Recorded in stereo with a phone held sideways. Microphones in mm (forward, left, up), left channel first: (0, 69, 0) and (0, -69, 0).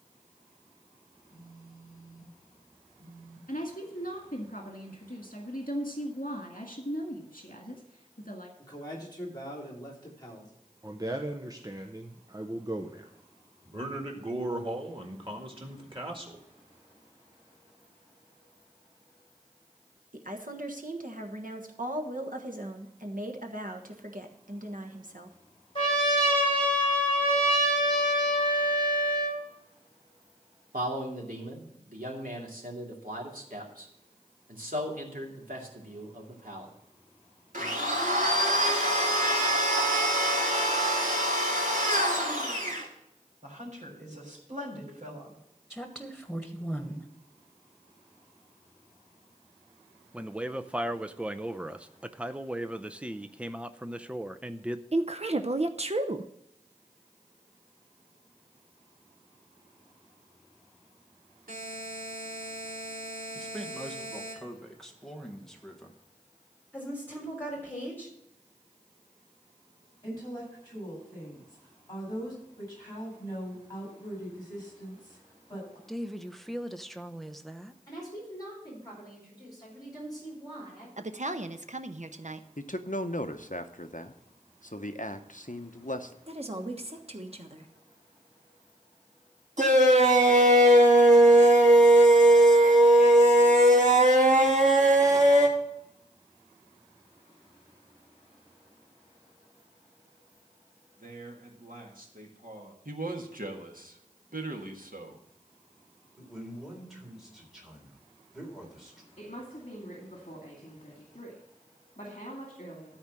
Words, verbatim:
And as we've not been properly introduced, I really don't see why I should know you, she added, with a light. The coadjutor bowed and left the palace. On that understanding, I will go now. Bernardette Gore Hall and Coniston Castle. The Icelander seemed to have renounced all will of his own and made a vow to forget and deny himself. Following the demon, the young man ascended a flight of steps and so entered the vestibule of the palace. The hunter is a splendid fellow. Chapter forty-one. When the wave of fire was going over us, a tidal wave of the sea came out from the shore and did... Incredible yet true. We spent most of October exploring this river. Has Miss Temple got a page? Intellectual things are those which have no outward existence, but... David, you feel it as strongly as that? And as we've not been properly introduced, I really don't see why. I... A battalion is coming here tonight. He took no notice after that, so the act seemed less... That is all we've said to each other. They paused. He was jealous, bitterly so. When one turns to China, there are the streets. It must have been written before eighteen thirty-three, but how much earlier?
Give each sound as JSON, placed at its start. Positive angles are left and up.
{"t": 1.1, "sound": "a phone buzzing", "side_deg": 45, "distance_m": 4.5}
{"t": 3.5, "sound": "a woman speaking", "side_deg": 75, "distance_m": 1.7}
{"t": 8.6, "sound": "a man speaking", "side_deg": 30, "distance_m": 3.5}
{"t": 10.8, "sound": "a man speaking", "side_deg": -25, "distance_m": 0.8}
{"t": 13.7, "sound": "a man speaking", "side_deg": -40, "distance_m": 2.0}
{"t": 20.1, "sound": "a woman speaking", "side_deg": -75, "distance_m": 1.4}
{"t": 25.8, "sound": "a trumpet", "side_deg": 40, "distance_m": 2.5}
{"t": 30.7, "sound": "a man speaking", "side_deg": -85, "distance_m": 2.5}
{"t": 37.5, "sound": "a blender", "side_deg": -75, "distance_m": 3.0}
{"t": 43.4, "sound": "a woman speaking", "side_deg": -60, "distance_m": 3.5}
{"t": 45.7, "sound": "a woman speaking", "side_deg": -5, "distance_m": 1.1}
{"t": 50.1, "sound": "a man speaking", "side_deg": -10, "distance_m": 0.6}
{"t": 54.9, "sound": "a woman speaking", "side_deg": -50, "distance_m": 0.6}
{"t": 61.5, "sound": "a buzzer", "side_deg": -80, "distance_m": 2.5}
{"t": 63.4, "sound": "a man speaking", "side_deg": 5, "distance_m": 1.5}
{"t": 66.7, "sound": "a woman speaking", "side_deg": 15, "distance_m": 4.0}
{"t": 70.0, "sound": "a woman speaking", "side_deg": 30, "distance_m": 8.0}
{"t": 75.9, "sound": "a woman speaking", "side_deg": 0, "distance_m": 0.7}
{"t": 77.9, "sound": "a woman speaking", "side_deg": 30, "distance_m": 5.5}
{"t": 81.0, "sound": "a woman speaking", "side_deg": -60, "distance_m": 0.8}
{"t": 82.6, "sound": "a man speaking", "side_deg": 65, "distance_m": 0.8}
{"t": 86.3, "sound": "a woman speaking", "side_deg": -45, "distance_m": 1.2}
{"t": 89.6, "sound": "a shout", "side_deg": -60, "distance_m": 2.5}
{"t": 101.0, "sound": "a man speaking", "side_deg": -85, "distance_m": 2.0}
{"t": 102.8, "sound": "a man speaking", "side_deg": -85, "distance_m": 1.5}
{"t": 106.2, "sound": "a man speaking", "side_deg": 0, "distance_m": 3.5}
{"t": 109.2, "sound": "a woman speaking", "side_deg": 60, "distance_m": 2.5}